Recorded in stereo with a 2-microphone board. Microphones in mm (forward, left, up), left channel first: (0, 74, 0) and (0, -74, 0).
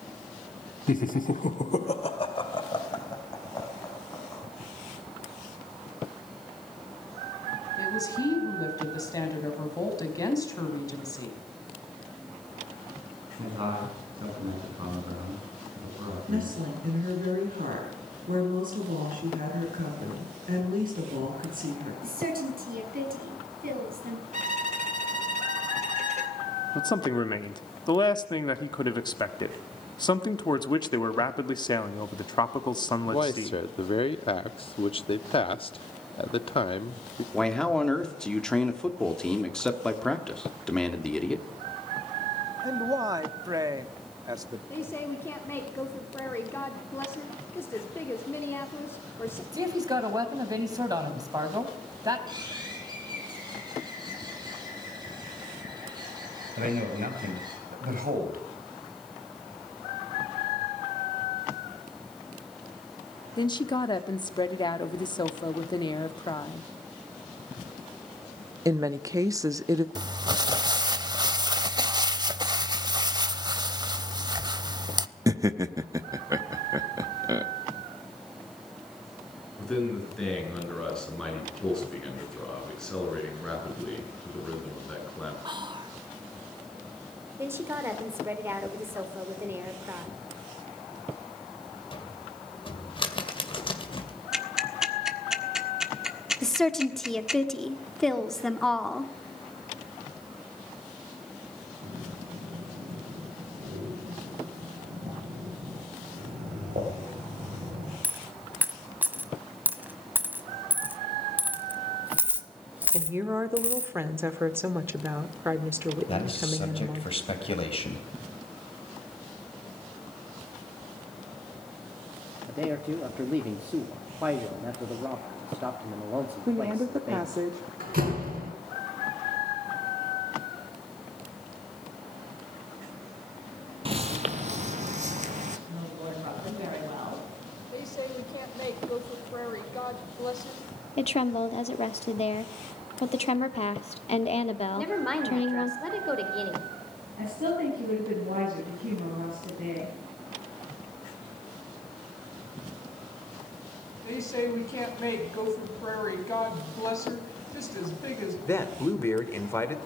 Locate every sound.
0.9 s laughter: 60° left (ahead or behind), 1.2 m; by 4.4 s 20° left (ahead or behind), 5 m
7.8 s a woman speaking: 25° left (ahead or behind), 4.5 m
13.4 s a man speaking: 35° right (ahead or behind), 8 m
16.3 s a woman speaking: 65° right (ahead or behind), 8 m
22.0 s a woman speaking: 75° right (ahead or behind), 6 m
24.3 s a violin: 55° right (ahead or behind), 2.5 m
26.8 s a man speaking: 30° left (ahead or behind), 1.1 m
33.1 s a man speaking: 35° left (ahead or behind), 0.8 m
37.3 s a man speaking: 5° left (ahead or behind), 1.6 m
42.6 s a man speaking: 25° right (ahead or behind), 1.0 m
44.7 s a woman speaking: 15° left (ahead or behind), 2 m
49.5 s a man speaking: 25° right (ahead or behind), 3.5 m
52.3 s a bird: 30° right (ahead or behind), 8 m
56.6 s a man speaking: 75° right (ahead or behind), 4.5 m
63.4 s a woman speaking: 30° left (ahead or behind), 1.1 m
68.7 s a woman speaking: 20° right (ahead or behind), 0.7 m
70.0 s crumpling: 30° right (ahead or behind), 0.6 m
75.3 s laughter: 20° right (ahead or behind), 0.8 m
79.6 s a man speaking: 5° left (ahead or behind), 8.5 m
85.4 s whispering: 30° right (ahead or behind), 1.1 m
87.4 s a woman speaking: 15° right (ahead or behind), 2.5 m
91.9 s a cupboard door: 35° left (ahead or behind), 2 m
94.3 s ticking: 5° right (ahead or behind), 1.4 m
96.4 s a woman speaking: 5° left (ahead or behind), 1.5 m
101.8 s breathing: 70° right (ahead or behind), 7 m
108.0 s a dropped coin: 10° right (ahead or behind), 1.3 m
112.9 s a woman speaking: 15° right (ahead or behind), 1.4 m
116.1 s a man speaking: 40° left (ahead or behind), 3.5 m
122.5 s a man speaking: 10° right (ahead or behind), 1.5 m
126.5 s a woman speaking: 25° right (ahead or behind), 1.1 m
127.8 s a door slam: 75° right (ahead or behind), 5.5 m
133.8 s footsteps: 40° right (ahead or behind), 0.8 m; by 135.6 s 50° right (ahead or behind), 1.8 m
135.7 s a woman speaking: 40° right (ahead or behind), 7.5 m
137.7 s a woman speaking: 25° left (ahead or behind), 3.5 m
141.0 s a woman speaking: 45° left (ahead or behind), 1.1 m
144.8 s a woman speaking: 5° left (ahead or behind), 2.5 m
147.2 s a woman speaking: 70° right (ahead or behind), 6 m
154.1 s a woman speaking: 20° left (ahead or behind), 5 m
158.4 s a man speaking: 15° left (ahead or behind), 2 m